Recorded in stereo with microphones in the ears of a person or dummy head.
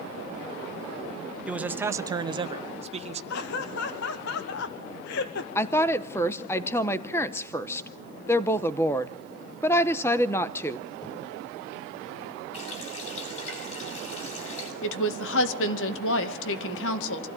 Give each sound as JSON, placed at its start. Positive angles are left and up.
{"t": 1.5, "sound": "a man speaking", "side_deg": -5, "distance_m": 1.2}
{"t": 3.3, "sound": "laughter", "side_deg": 65, "distance_m": 0.9}
{"t": 5.5, "sound": "a woman speaking", "side_deg": 20, "distance_m": 1.0}
{"t": 11.0, "sound": "a splash", "side_deg": 30, "distance_m": 10.0}
{"t": 12.5, "sound": "a running tap", "side_deg": 40, "distance_m": 7.0}
{"t": 14.8, "sound": "a woman speaking", "side_deg": 75, "distance_m": 2.0}